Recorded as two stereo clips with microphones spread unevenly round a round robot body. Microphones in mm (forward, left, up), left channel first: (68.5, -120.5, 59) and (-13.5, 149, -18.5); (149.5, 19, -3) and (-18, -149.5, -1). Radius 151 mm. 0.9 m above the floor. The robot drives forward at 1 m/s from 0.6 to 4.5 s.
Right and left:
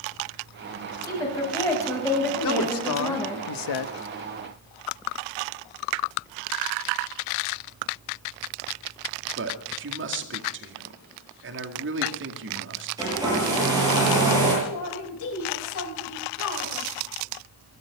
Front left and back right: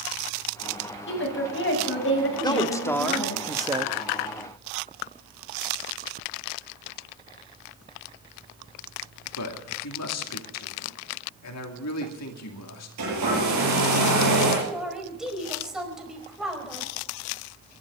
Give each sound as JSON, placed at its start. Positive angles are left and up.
{"t": 1.1, "sound": "a woman speaking", "azimuth_deg": 10, "distance_m": 7.0}
{"t": 2.4, "sound": "a man speaking", "azimuth_deg": -30, "distance_m": 2.0}
{"t": 9.4, "sound": "a man speaking", "azimuth_deg": 70, "distance_m": 2.5}
{"t": 13.0, "sound": "a hair dryer", "azimuth_deg": -175, "distance_m": 9.0}
{"t": 14.6, "sound": "a man speaking", "azimuth_deg": -45, "distance_m": 5.0}